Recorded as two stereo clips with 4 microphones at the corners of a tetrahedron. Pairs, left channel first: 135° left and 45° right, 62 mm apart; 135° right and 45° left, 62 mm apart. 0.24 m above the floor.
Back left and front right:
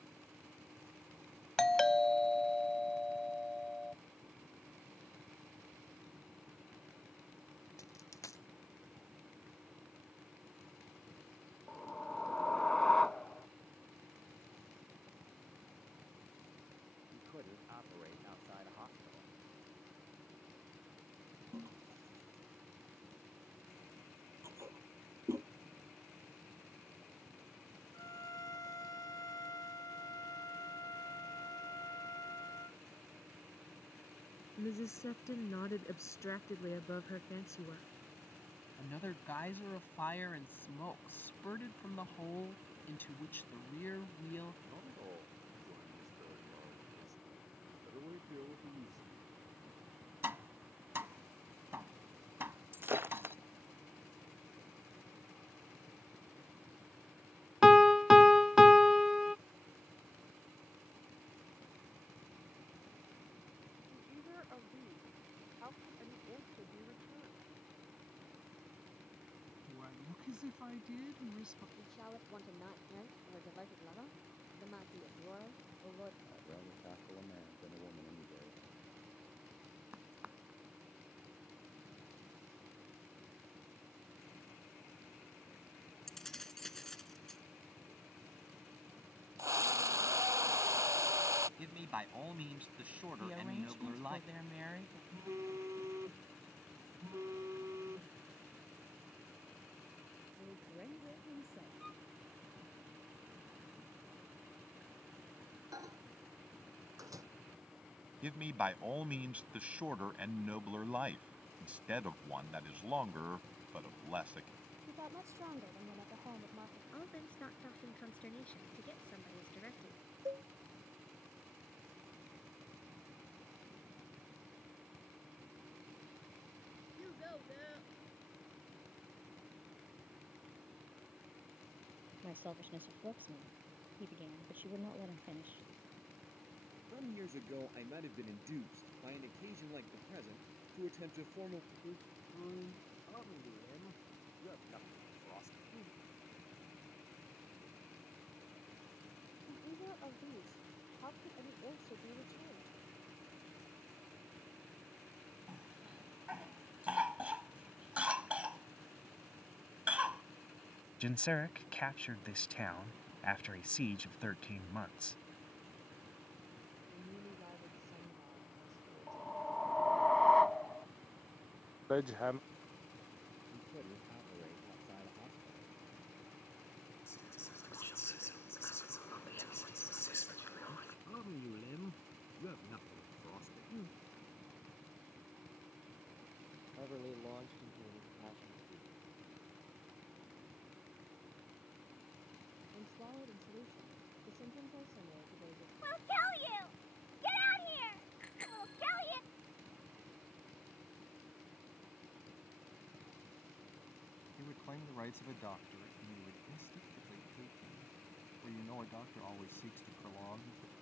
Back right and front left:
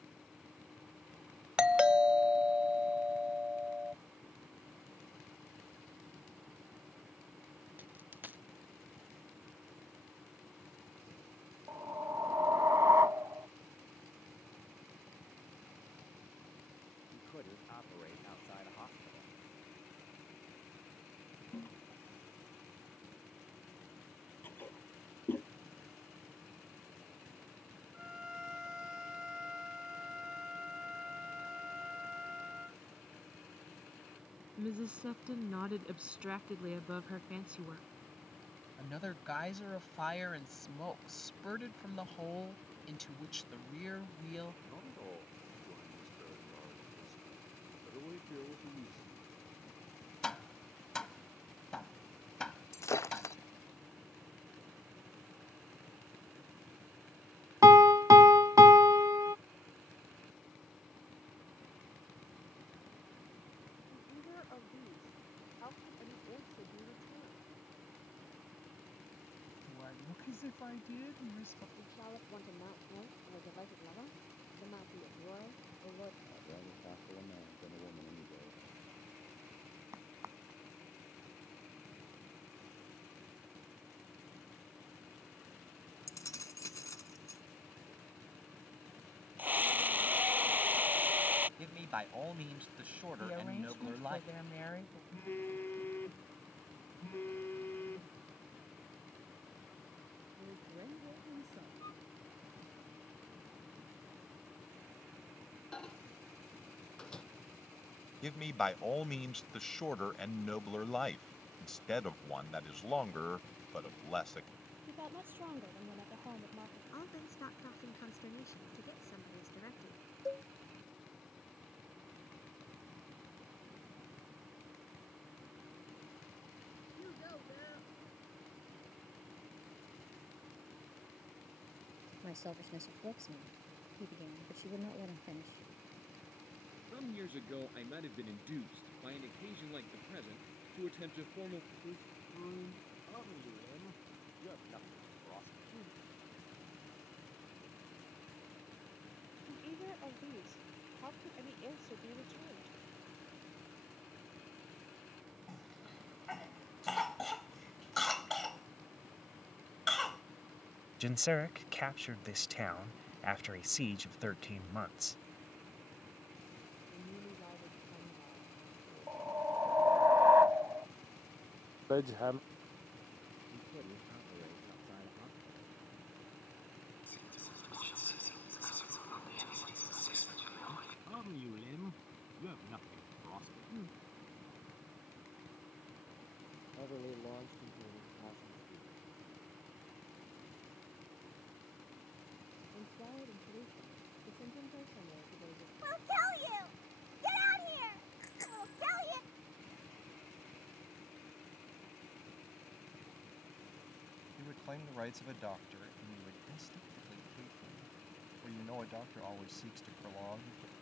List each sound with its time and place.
1.6 s a doorbell: 75° left
7.8 s a dropped coin: 105° left
11.7 s a whoosh: 60° left
17.1 s a man speaking: 85° right
21.5 s a toilet flushing: 80° right
27.9 s a violin: 120° left
34.6 s a woman speaking: 115° left
38.8 s a woman speaking: 140° left
44.6 s a man speaking: 45° right
50.2 s tapping: 60° right
52.7 s breaking glass: 95° right
57.6 s a piano: 35° left
63.9 s a woman speaking: 110° right
69.6 s a woman speaking: 115° right
71.8 s a woman speaking: 140° right
76.2 s a man speaking: 160° right
79.9 s a crack: 20° left
86.1 s keys jangling: 145° right
89.4 s a scream: 15° right
91.6 s a man speaking: straight ahead
93.2 s a woman speaking: 110° right
95.1 s a phone buzzing: 80° right
100.4 s a woman speaking: 35° left
101.8 s a violin: 135° right
105.7 s a microwave: 55° right
108.2 s a man speaking: 60° right
114.9 s a woman speaking: 10° right
116.9 s a woman speaking: 160° right
120.2 s a cowbell: 50° right
127.0 s a child speaking: 135° right
132.2 s a woman speaking: 10° left
136.9 s a man speaking: 15° right
141.7 s a man speaking: 170° right
143.1 s a man speaking: 175° left
149.5 s a woman speaking: 130° left
155.5 s a cough: 50° right
161.0 s a man speaking: 125° left
166.9 s a woman speaking: 65° right
169.1 s a whoosh: 60° left
171.9 s hammering: 25° left
173.5 s a man speaking: 45° left
177.1 s whispering: 170° left
181.1 s a man speaking: 105° left
186.8 s a man speaking: 125° right
192.7 s a woman speaking: 75° right
195.8 s a shout: 80° left
198.2 s a bicycle bell: 155° right
204.4 s a man speaking: 135° left